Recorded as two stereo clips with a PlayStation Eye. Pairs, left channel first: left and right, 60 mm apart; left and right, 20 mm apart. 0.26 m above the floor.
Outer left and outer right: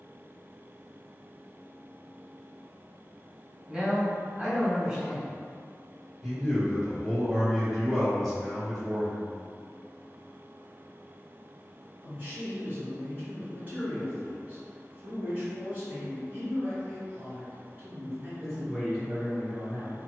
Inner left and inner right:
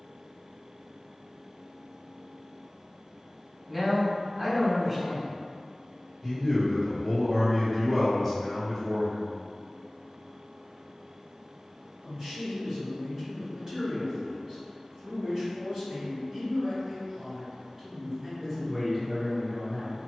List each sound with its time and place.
3.7 s a man speaking: 20° right (ahead or behind), 1.5 m
6.2 s a man speaking: 5° left (ahead or behind), 1.2 m
12.0 s a man speaking: 35° right (ahead or behind), 1.4 m
18.4 s a man speaking: 5° right (ahead or behind), 1.6 m